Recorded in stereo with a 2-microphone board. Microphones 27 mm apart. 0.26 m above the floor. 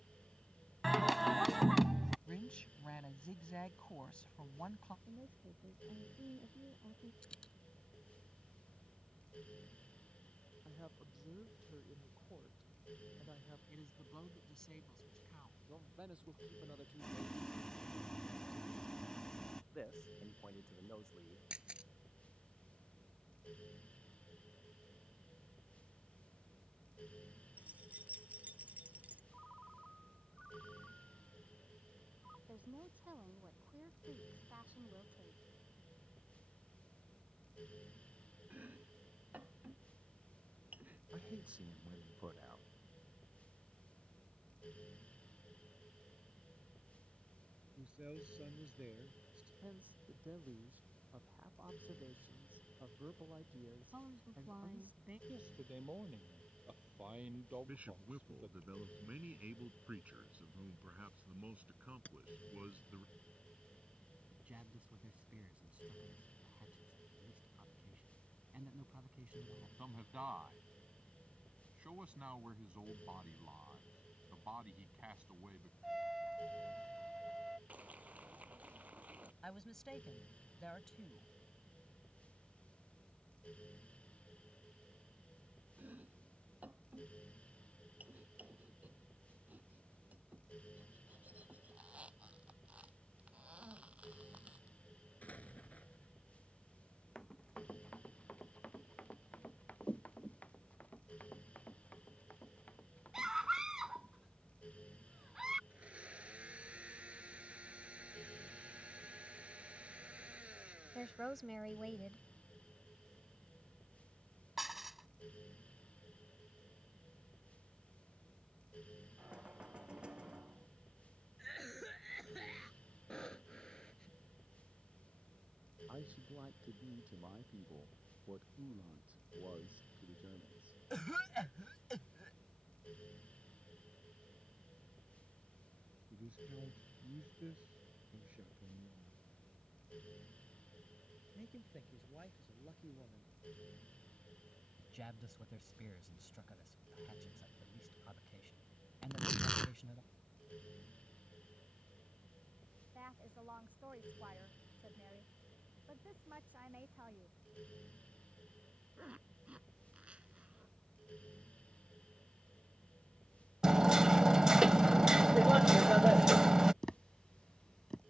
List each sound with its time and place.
0.8 s singing: 10° right (ahead or behind)
2.3 s a woman speaking: 45° left (ahead or behind)
5.1 s a woman speaking: 80° right
7.2 s a dropped coin: 25° left (ahead or behind)
10.7 s a woman speaking: 10° right (ahead or behind)
13.7 s a woman speaking: 30° left (ahead or behind)
15.7 s a man speaking: 40° right (ahead or behind)
17.0 s boiling: 25° left (ahead or behind)
19.7 s a man speaking: 35° left (ahead or behind)
21.5 s a camera shutter: 35° right (ahead or behind)
27.6 s keys jangling: 70° right (ahead or behind)
29.3 s a ringtone: 5° left (ahead or behind)
32.5 s a woman speaking: 75° right (ahead or behind)
38.5 s chopping: 90° right
41.1 s a man speaking: 45° right (ahead or behind)
47.8 s a man speaking: 40° right (ahead or behind)
49.6 s a man speaking: 85° right
53.9 s a woman speaking: 55° right (ahead or behind)
55.3 s a man speaking: 45° right (ahead or behind)
57.6 s a man speaking: 65° right (ahead or behind)
62.0 s a clink: 70° left (ahead or behind)
64.3 s a man speaking: 55° right (ahead or behind)
69.8 s a man speaking: 45° right (ahead or behind)
75.8 s a trumpet: 5° right (ahead or behind)
77.7 s a clap: 75° right (ahead or behind)
79.4 s a woman speaking: 10° left (ahead or behind)
85.8 s chopping: 80° right
91.7 s a squeak: 45° right (ahead or behind)
95.2 s an explosion: 70° left (ahead or behind)
97.2 s running footsteps: 35° left (ahead or behind); by 104.1 s 85° left
103.1 s a scream: 20° right (ahead or behind)
105.7 s a blender: 45° right (ahead or behind)
111.0 s a woman speaking: 5° left (ahead or behind)
114.6 s dishes clattering: 5° right (ahead or behind)
119.2 s knocking: 35° right (ahead or behind)
121.4 s a cough: 5° left (ahead or behind)
123.1 s breathing: 40° left (ahead or behind)
125.9 s a man speaking: 55° right (ahead or behind)
130.9 s a cough: 20° left (ahead or behind)
136.1 s a man speaking: 60° right (ahead or behind)
141.3 s a man speaking: 15° left (ahead or behind)
144.8 s a man speaking: 10° left (ahead or behind)
149.0 s tearing paper: 25° left (ahead or behind)
152.9 s a woman speaking: 85° right
159.0 s a zipper: 55° right (ahead or behind)
163.6 s hammering: 25° right (ahead or behind)
166.8 s tapping: 25° left (ahead or behind)